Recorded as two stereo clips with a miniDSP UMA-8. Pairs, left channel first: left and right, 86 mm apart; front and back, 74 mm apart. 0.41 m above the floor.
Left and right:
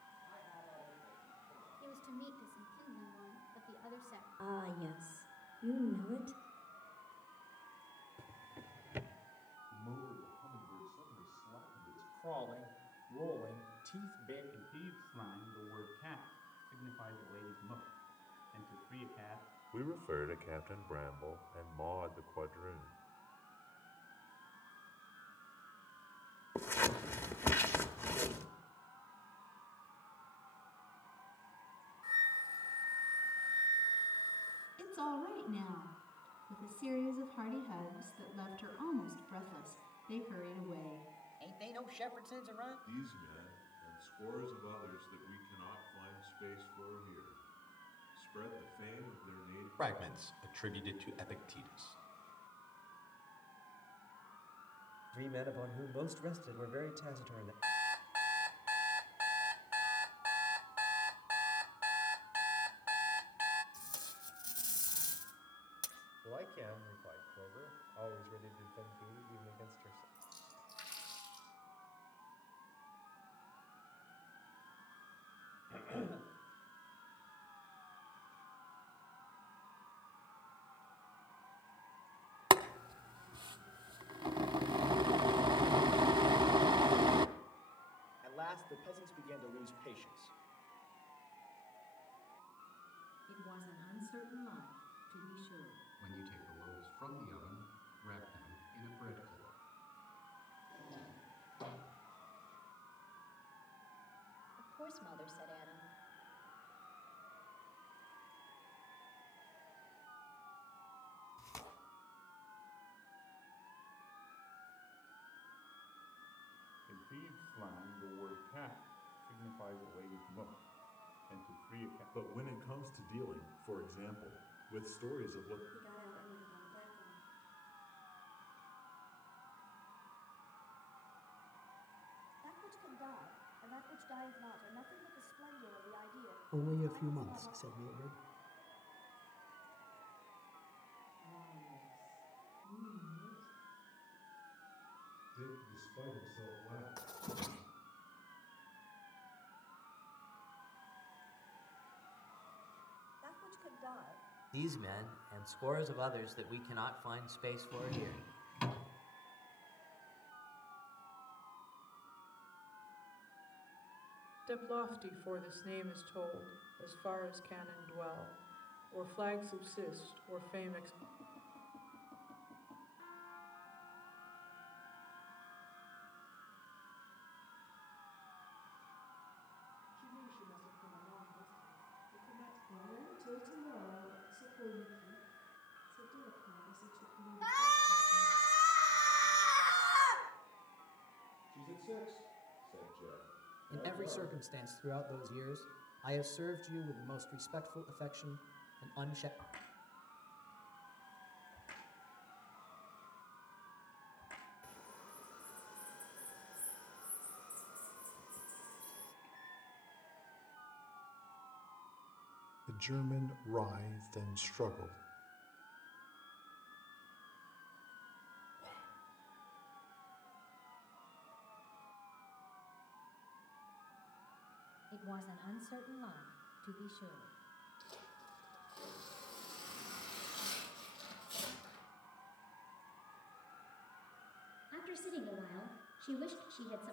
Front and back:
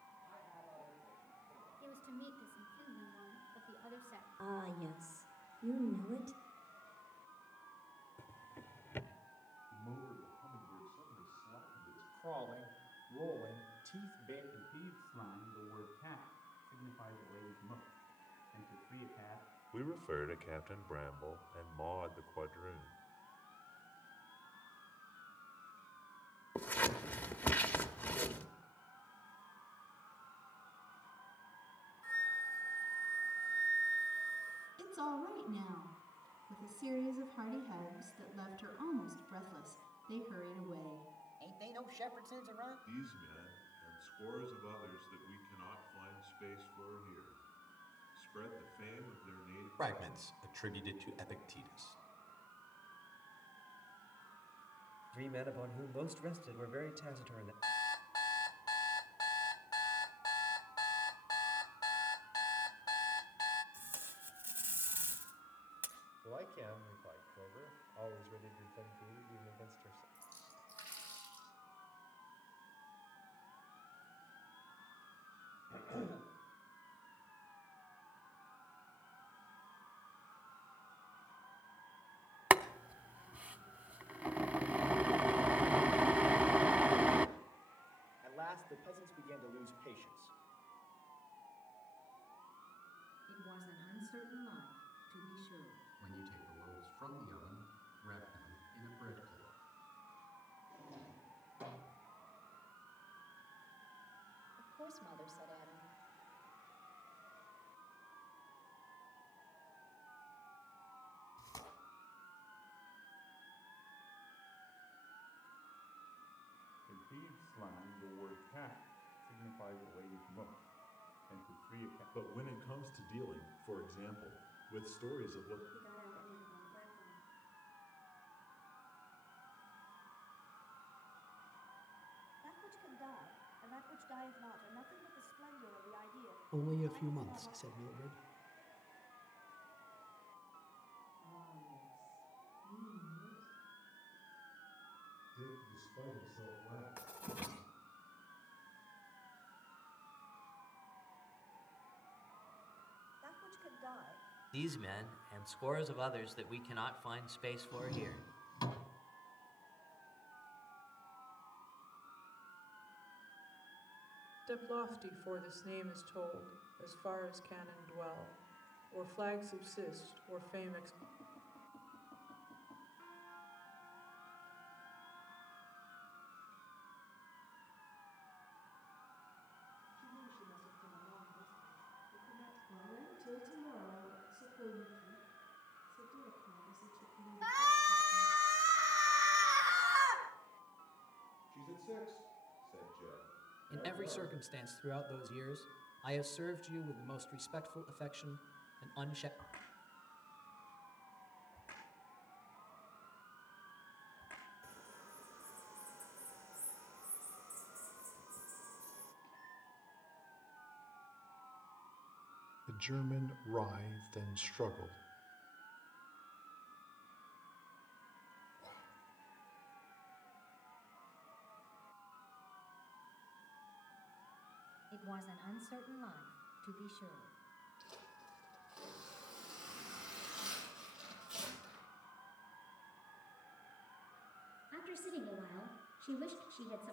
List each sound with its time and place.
0.2 s a man speaking: 110° left, 8.5 m
1.8 s a woman speaking: 135° left, 1.7 m
4.4 s a woman speaking: 150° right, 1.2 m
8.2 s a drawer: 40° right, 0.6 m
9.7 s a man speaking: 65° left, 2 m
12.1 s a man speaking: 140° left, 2.5 m
14.5 s a man speaking: 15° left, 1.8 m
19.7 s a man speaking: 90° right, 0.8 m
26.6 s scissors: 50° left, 1.1 m
32.0 s a flute: 135° left, 4 m
34.8 s a woman speaking: 165° left, 4 m
41.4 s a man speaking: 170° right, 1.6 m
42.9 s a man speaking: 100° left, 5 m
49.8 s a man speaking: 165° right, 1.6 m
55.1 s a man speaking: 125° right, 1.3 m
57.6 s an alarm clock: 25° right, 0.6 m
63.7 s tape being pulled: 120° left, 2.0 m
66.2 s a man speaking: 145° right, 1.5 m
70.2 s a splash: 60° left, 7 m
75.7 s a cough: 25° left, 2 m
82.5 s boiling: 110° right, 0.5 m
88.2 s a man speaking: 170° left, 1.3 m
93.3 s a woman speaking: 155° left, 4 m
96.0 s a man speaking: 160° left, 4.5 m
100.7 s a drawer: 115° left, 8.5 m
104.6 s a woman speaking: 170° left, 2 m
111.4 s tearing paper: 40° left, 3 m
116.9 s a man speaking: 35° left, 1.8 m
122.1 s a man speaking: 55° left, 1.8 m
125.7 s a woman speaking: 70° left, 7.5 m
132.4 s a woman speaking: 135° right, 1.7 m
136.5 s a man speaking: 95° right, 1.3 m
141.2 s a woman speaking: 70° left, 9.5 m
145.3 s a man speaking: 45° left, 6.5 m
147.0 s writing: 115° left, 3.5 m
153.2 s a woman speaking: 145° right, 2.0 m
154.5 s a man speaking: 90° right, 1.0 m
157.7 s a drawer: 15° left, 1.6 m
164.5 s a woman speaking: 155° right, 1.6 m
171.0 s tapping: 65° left, 5 m
173.0 s a trumpet: 70° left, 4 m
180.0 s a woman speaking: 70° left, 6 m
182.7 s a woman speaking: 105° left, 6 m
187.4 s a shout: 140° left, 3.5 m
191.5 s a man speaking: 90° left, 8 m
193.7 s a man speaking: 90° right, 1.0 m
199.4 s a crack: 65° left, 6.5 m
204.6 s a bird: 155° left, 0.9 m
209.2 s a microwave: 35° left, 6 m
212.7 s a man speaking: 115° right, 0.9 m
218.6 s whispering: 40° left, 1.8 m
224.9 s a woman speaking: 95° left, 2.0 m
227.8 s tearing paper: 100° left, 8 m
234.7 s a woman speaking: 120° left, 5.5 m